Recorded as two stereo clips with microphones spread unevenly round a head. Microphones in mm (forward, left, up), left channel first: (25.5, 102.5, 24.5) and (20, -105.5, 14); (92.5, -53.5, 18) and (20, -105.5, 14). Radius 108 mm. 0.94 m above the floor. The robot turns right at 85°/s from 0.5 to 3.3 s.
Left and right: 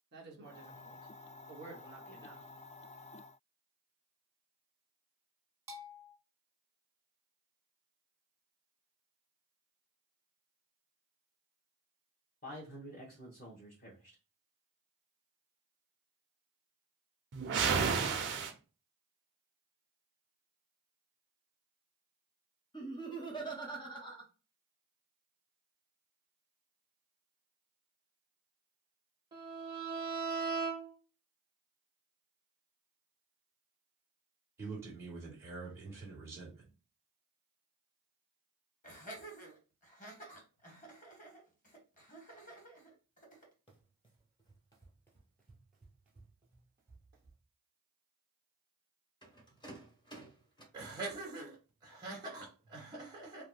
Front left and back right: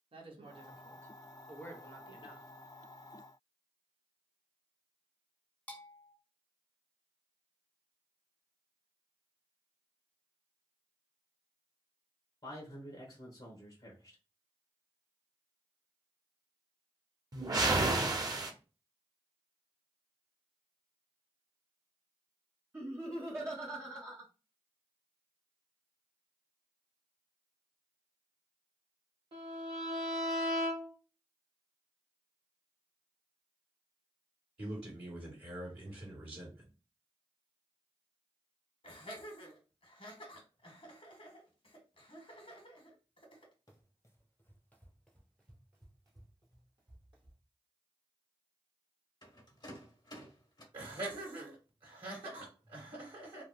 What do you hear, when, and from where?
0.1 s a woman speaking: 135° right, 1.2 m; by 2.5 s 35° left, 1.2 m
5.7 s a bell: 30° right, 0.8 m
12.4 s a man speaking: 50° left, 0.9 m
17.3 s a whoosh: 115° right, 0.6 m
22.7 s laughter: 155° left, 0.8 m
29.3 s a violin: 165° right, 1.0 m
34.6 s a man speaking: 170° right, 1.7 m
38.8 s laughter: 35° left, 1.4 m
43.7 s running footsteps: 40° left, 1.2 m; by 47.4 s 165° right, 1.5 m
49.2 s a rattle: 25° left, 0.7 m
50.7 s laughter: 160° right, 1.8 m